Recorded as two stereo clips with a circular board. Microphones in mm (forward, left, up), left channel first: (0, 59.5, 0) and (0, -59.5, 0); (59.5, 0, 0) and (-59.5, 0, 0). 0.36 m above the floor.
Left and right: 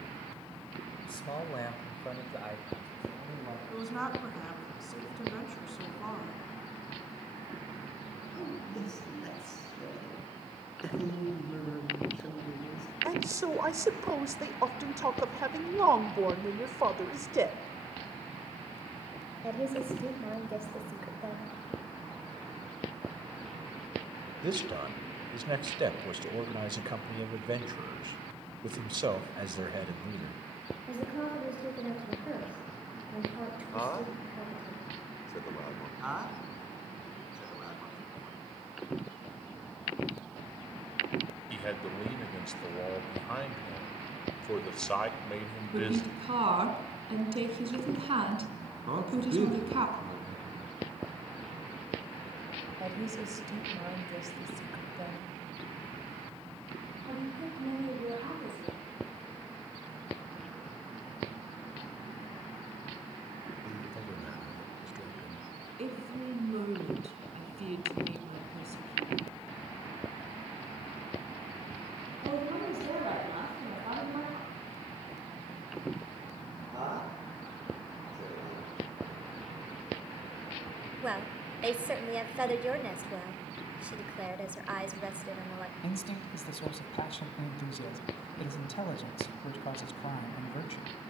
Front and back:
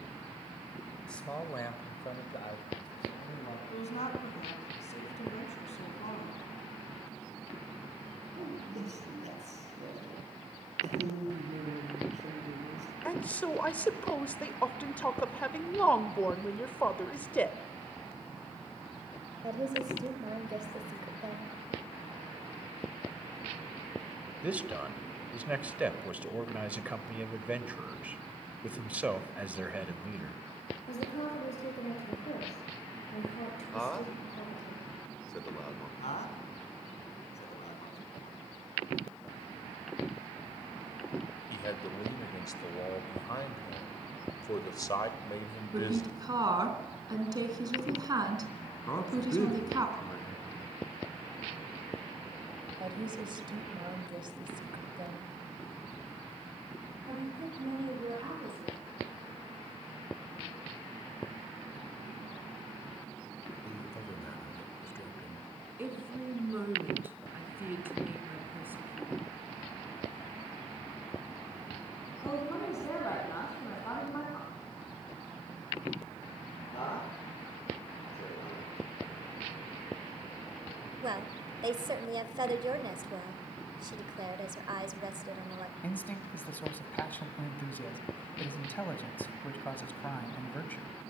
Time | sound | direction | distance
1.0 | a man speaking | 80° left | 1.4 m
3.7 | a woman speaking | straight ahead | 4 m
8.3 | a man speaking | 175° left | 4.5 m
13.1 | a woman speaking | 65° right | 0.9 m
19.4 | a woman speaking | 150° right | 1.8 m
24.4 | a man speaking | 110° right | 1.2 m
30.9 | a woman speaking | 10° right | 7 m
33.7 | a man speaking | 75° left | 1.2 m
36.0 | a man speaking | 10° right | 3.5 m
41.5 | a man speaking | 10° left | 1.5 m
45.7 | a woman speaking | 125° right | 3.5 m
48.9 | a man speaking | 65° right | 3 m
52.8 | a woman speaking | 145° right | 2 m
57.1 | a woman speaking | 135° right | 9 m
63.6 | a man speaking | 20° right | 1.2 m
65.8 | a woman speaking | 105° right | 3.5 m
72.2 | a woman speaking | 65° right | 4 m
76.7 | a man speaking | 35° right | 9.5 m
81.0 | a woman speaking | 165° right | 1.4 m
85.8 | a man speaking | 75° left | 1.8 m